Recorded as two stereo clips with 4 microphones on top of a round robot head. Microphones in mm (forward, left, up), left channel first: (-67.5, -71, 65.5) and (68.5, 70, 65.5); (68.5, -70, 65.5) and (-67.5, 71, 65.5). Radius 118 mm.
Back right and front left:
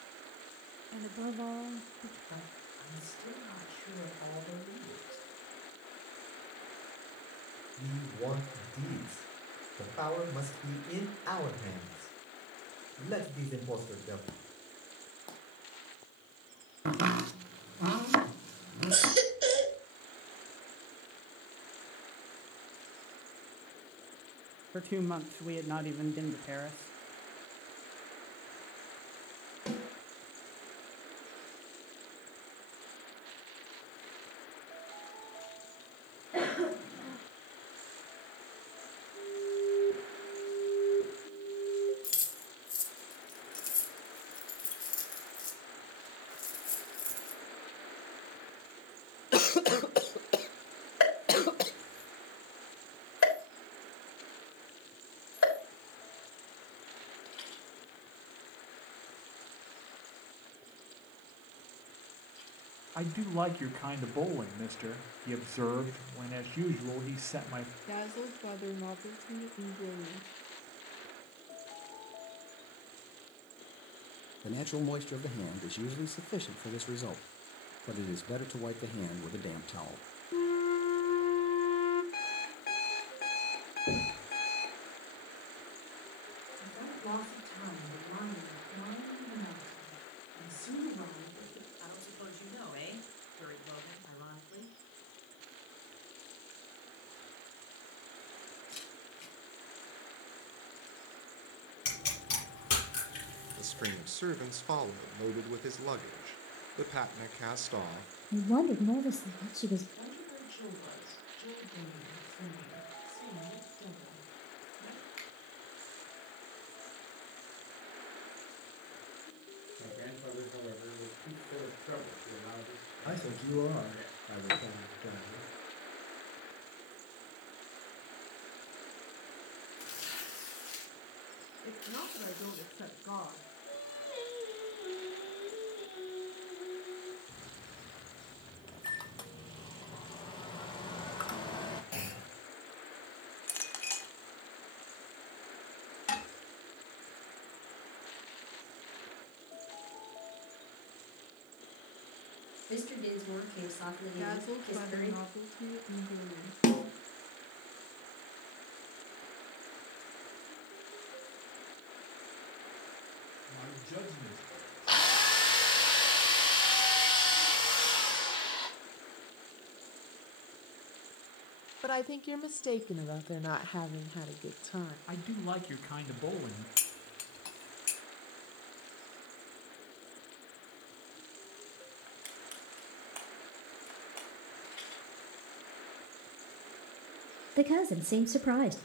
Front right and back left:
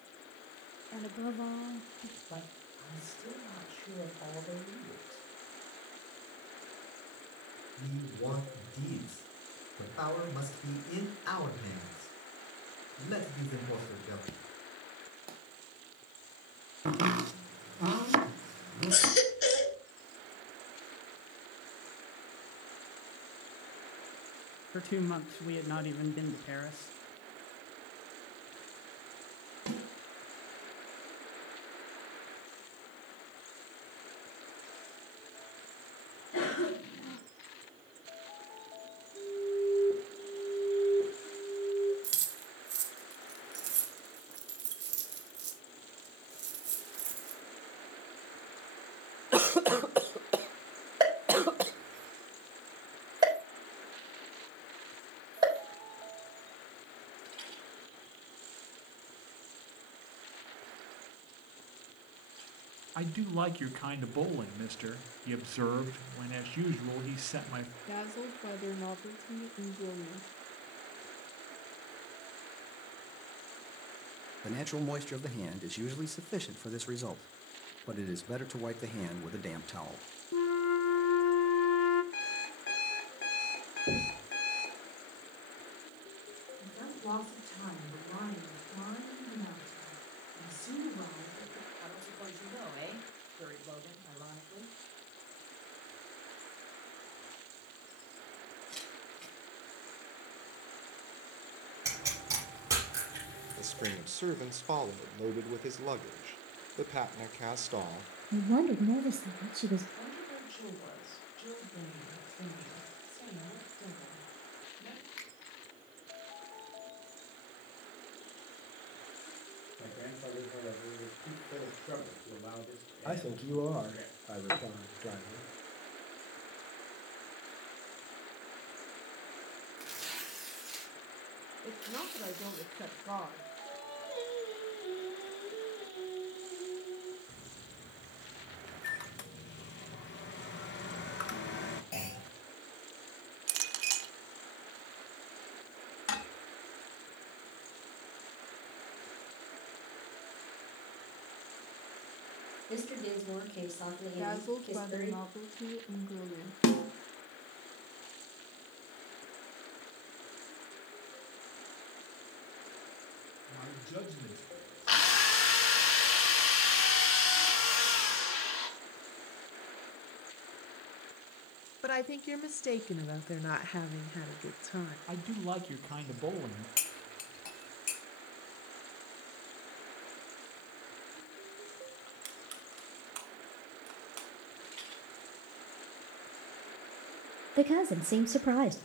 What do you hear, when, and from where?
0.9 s a woman speaking: 30° left, 0.8 m; by 2.2 s 80° right, 1.3 m
2.3 s a man speaking: 105° right, 3.5 m
7.8 s a man speaking: 55° right, 4 m
14.3 s an explosion: 165° left, 1.0 m
16.9 s chopping: 85° left, 1.0 m
18.9 s a baby crying: 20° right, 1.2 m
24.7 s a man speaking: 35° right, 0.6 m
29.7 s a snare drum: 140° left, 3 m
36.3 s a cough: 50° right, 1.7 m
39.1 s an alarm: 110° right, 3.5 m
42.0 s keys jangling: 175° left, 1.5 m
47.1 s a dropped coin: 75° left, 0.6 m
49.3 s a cough: 150° right, 0.7 m
51.0 s a pop: 155° right, 6 m
57.2 s a rattle: 160° right, 6 m
63.0 s a man speaking: 125° left, 1.0 m
67.9 s a woman speaking: 90° right, 1.0 m
74.4 s a man speaking: 135° right, 0.8 m
80.3 s a flute: 70° right, 0.6 m
82.1 s an alarm clock: 85° right, 2 m
83.9 s knocking: 175° right, 2 m
86.6 s a woman speaking: 95° right, 7 m
91.8 s a man speaking: 155° right, 3 m
98.7 s a camera shutter: 135° right, 5 m
101.8 s a pop: 150° right, 5.5 m
103.6 s a man speaking: 75° left, 0.8 m
108.3 s a woman speaking: 155° left, 0.8 m
110.0 s a woman speaking: 100° right, 4.5 m
115.2 s a finger snap: 75° right, 2.5 m
119.8 s a man speaking: 110° right, 4 m
123.0 s a man speaking: 130° right, 1.7 m
124.5 s a piano: 120° right, 0.6 m
129.8 s tearing paper: 135° right, 2 m
131.6 s a woman speaking: 145° right, 1.7 m
133.7 s singing: 120° right, 5 m
137.3 s a microwave: 70° right, 1.0 m
141.9 s a clunk: 90° right, 6 m
143.5 s a clink: 145° left, 0.6 m
146.1 s dishes clattering: 80° right, 0.8 m
152.7 s a woman speaking: 105° right, 4.5 m
154.2 s a woman speaking: 120° right, 1.4 m
156.6 s a snare drum: 80° right, 1.0 m
163.5 s a man speaking: 80° right, 2 m
164.9 s a drill: 65° right, 1.8 m
171.8 s a woman speaking: 70° right, 0.6 m
175.1 s a man speaking: 160° right, 1.1 m
176.8 s cutlery clinking: 100° right, 0.7 m
182.1 s crushing: 125° left, 2.5 m
184.6 s a rattle: 165° right, 5.5 m
187.6 s a woman speaking: 85° left, 0.6 m